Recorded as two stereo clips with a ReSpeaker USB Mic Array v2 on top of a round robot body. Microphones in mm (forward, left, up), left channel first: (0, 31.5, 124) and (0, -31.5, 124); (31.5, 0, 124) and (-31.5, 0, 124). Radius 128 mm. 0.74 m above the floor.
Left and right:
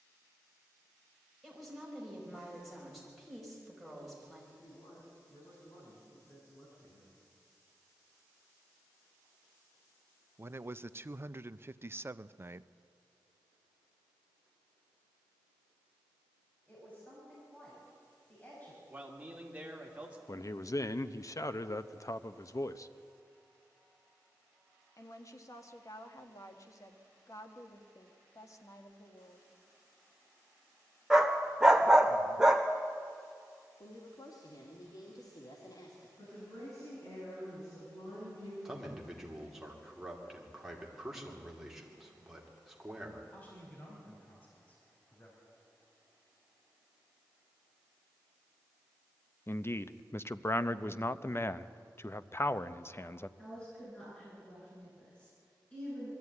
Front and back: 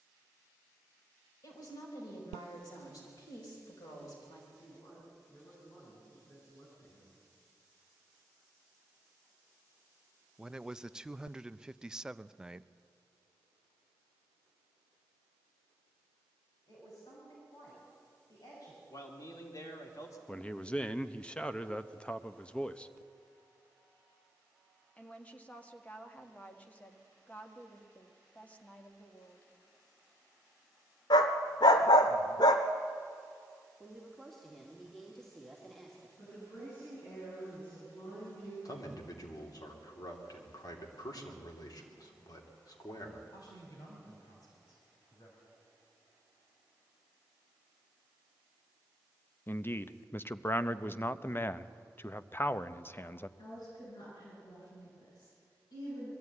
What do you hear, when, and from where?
1.4 s a woman speaking: 5° right, 5.5 m
4.5 s a man speaking: 40° left, 7 m
10.4 s a man speaking: 105° right, 0.6 m
16.7 s a woman speaking: 20° left, 6 m
18.9 s a man speaking: 25° right, 3 m
20.3 s a man speaking: 70° left, 0.7 m
25.0 s a woman speaking: 65° left, 1.8 m
31.1 s a dog barking: 10° right, 0.7 m
33.8 s a woman speaking: 85° left, 2.5 m
36.2 s a woman speaking: 40° left, 10 m
38.6 s a man speaking: 10° right, 3 m
43.3 s a man speaking: 20° left, 4.5 m
49.5 s a man speaking: 50° left, 0.8 m
53.4 s a woman speaking: 10° left, 9.5 m